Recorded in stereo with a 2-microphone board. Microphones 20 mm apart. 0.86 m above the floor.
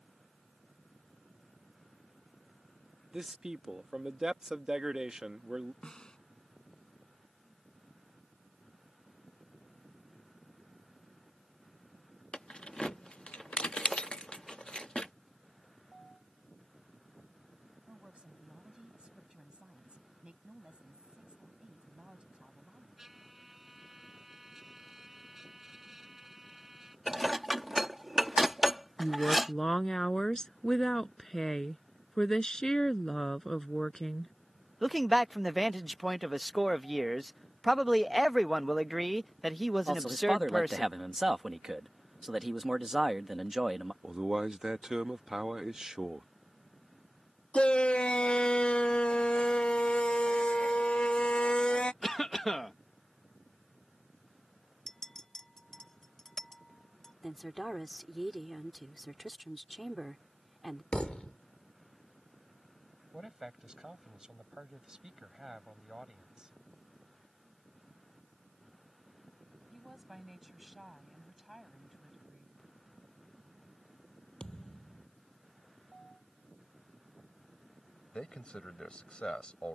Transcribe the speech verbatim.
This people, from the depths of degradation, were... You work long hours without pay for the sheer love of working. Looking back from the vantage point of a score of years, probably everyone will agree that he was also, an absurd person. Also, his father liked to have him himself when he could, so that he was more desired than enjoyed. Otherwise, their term of power is short. Then Sir Darus yede unto Sir Tristram's chamber, and... What effect does confidence on the part of the speaker have on the audience? He was by nature shy and retiring to a degree. They considered their success already.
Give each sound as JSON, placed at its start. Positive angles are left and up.
{"t": 3.1, "sound": "a man speaking", "side_deg": -35}
{"t": 5.8, "sound": "a snare drum", "side_deg": 45}
{"t": 12.3, "sound": "keys jangling", "side_deg": 65}
{"t": 17.9, "sound": "a woman speaking", "side_deg": -50}
{"t": 23.0, "sound": "a trumpet", "side_deg": -15}
{"t": 27.1, "sound": "dishes clattering", "side_deg": -20}
{"t": 29.0, "sound": "a woman speaking", "side_deg": 35}
{"t": 34.8, "sound": "a man speaking", "side_deg": 0}
{"t": 39.9, "sound": "a man speaking", "side_deg": -25}
{"t": 44.0, "sound": "a man speaking", "side_deg": -35}
{"t": 47.5, "sound": "a shout", "side_deg": 65}
{"t": 52.0, "sound": "a cough", "side_deg": 30}
{"t": 54.9, "sound": "a clink", "side_deg": 20}
{"t": 57.2, "sound": "a woman speaking", "side_deg": -5}
{"t": 60.9, "sound": "a thud", "side_deg": 80}
{"t": 63.1, "sound": "a man speaking", "side_deg": -35}
{"t": 69.7, "sound": "a woman speaking", "side_deg": -10}
{"t": 74.4, "sound": "a thud", "side_deg": 45}
{"t": 78.1, "sound": "a man speaking", "side_deg": 65}